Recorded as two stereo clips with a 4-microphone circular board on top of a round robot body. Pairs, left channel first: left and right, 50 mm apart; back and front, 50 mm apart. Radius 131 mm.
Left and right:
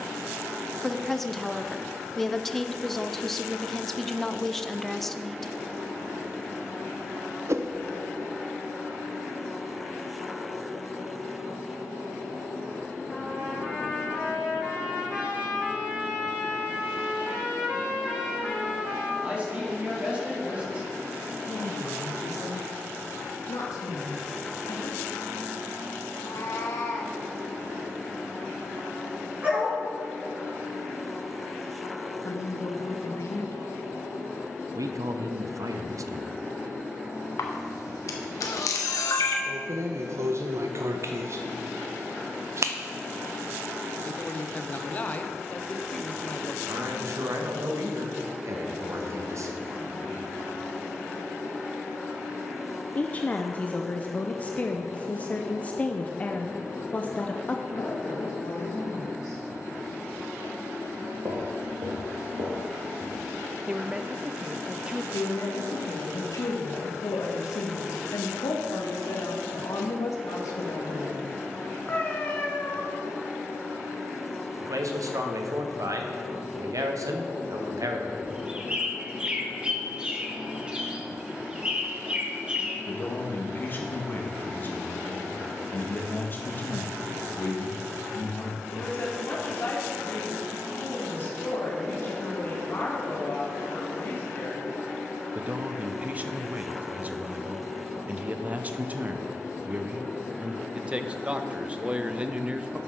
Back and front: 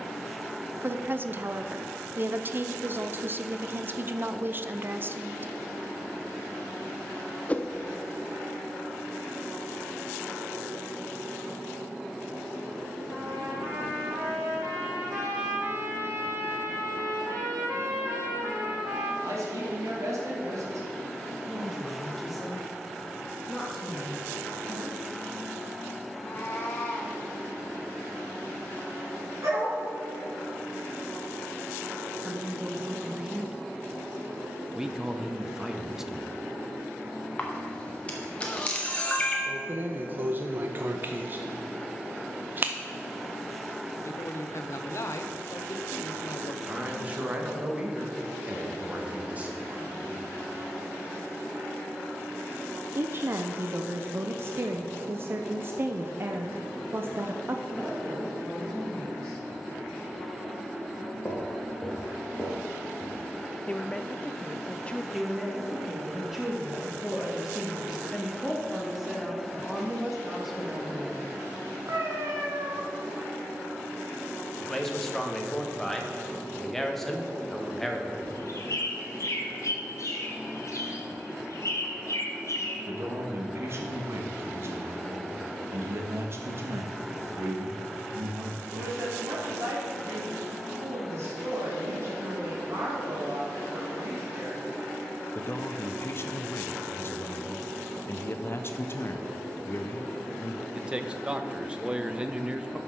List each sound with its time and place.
0.8 s a woman speaking: 10° left, 0.7 m
7.5 s a whoosh: 115° right, 0.6 m
13.1 s a trumpet: 15° right, 4 m
19.2 s a man speaking: 20° right, 2 m
21.5 s a woman speaking: 90° left, 2.5 m
26.1 s a cat meowing: 125° left, 0.6 m
29.4 s a dog barking: 25° right, 3.5 m
32.2 s a woman speaking: 80° left, 1.0 m
34.8 s a man speaking: 80° right, 0.6 m
37.4 s a camera shutter: 110° left, 0.7 m
39.5 s keys jangling: 55° right, 0.6 m
44.0 s a man speaking: 150° left, 0.9 m
46.6 s a man speaking: 60° right, 1.5 m
53.0 s a woman speaking: 35° left, 0.8 m
57.7 s a woman speaking: 105° left, 2 m
61.2 s footsteps: 115° right, 2 m; by 63.2 s 55° right, 1.7 m
63.7 s a woman speaking: 135° right, 0.5 m
65.1 s a woman speaking: 85° left, 1.7 m
71.9 s a cat meowing: 35° left, 1.2 m
74.6 s a man speaking: 95° right, 1.2 m
78.3 s a bird: 160° right, 1.5 m
82.9 s a man speaking: 40° left, 1.4 m
88.7 s a woman speaking: 40° left, 3 m
95.3 s a man speaking: 145° right, 0.7 m
100.7 s a man speaking: 50° right, 0.7 m